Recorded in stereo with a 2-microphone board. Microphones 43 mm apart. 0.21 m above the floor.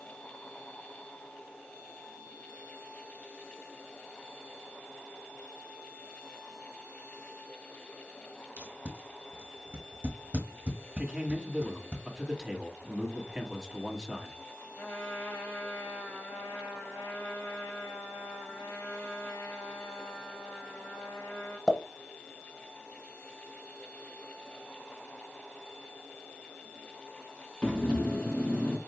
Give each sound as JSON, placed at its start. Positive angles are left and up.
{"t": 8.6, "sound": "tape being pulled", "side_deg": -40, "distance_m": 1.5}
{"t": 11.0, "sound": "a man speaking", "side_deg": -15, "distance_m": 1.5}
{"t": 14.8, "sound": "a trumpet", "side_deg": 50, "distance_m": 3.0}
{"t": 21.7, "sound": "a pop", "side_deg": 15, "distance_m": 0.8}
{"t": 27.6, "sound": "breathing", "side_deg": 25, "distance_m": 2.0}